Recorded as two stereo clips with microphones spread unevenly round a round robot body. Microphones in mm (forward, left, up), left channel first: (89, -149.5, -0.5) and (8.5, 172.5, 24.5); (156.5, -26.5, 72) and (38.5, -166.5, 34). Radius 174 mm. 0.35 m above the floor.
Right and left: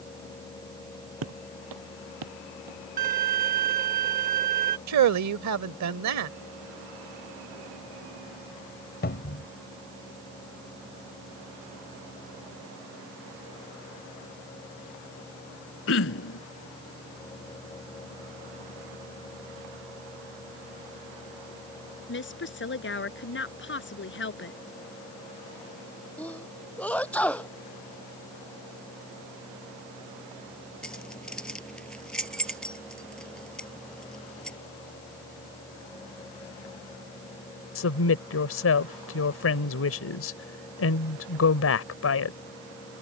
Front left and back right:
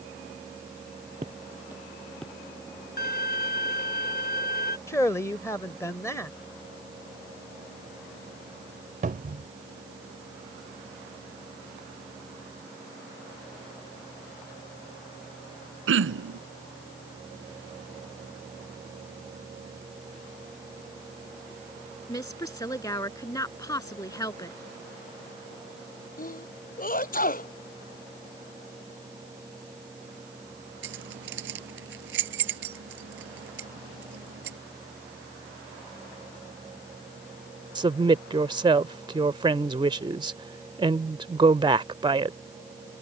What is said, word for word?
Surely you haven't done that. Miss Priscilla Gower could not possibly help it. Submit yourself to your friend's wishes and go back by it.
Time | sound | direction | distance
1.2 | footsteps | 155° left | ?
3.0 | a violin | 45° left | ?
4.9 | a man speaking | 135° left | ?
9.0 | a cupboard door | 130° right | ?
15.9 | throat clearing | 135° right | ?
22.1 | a woman speaking | 20° right | ?
26.2 | a sneeze | 10° left | ?
30.8 | keys jangling | 165° right | ?
37.8 | a woman speaking | 90° right | ?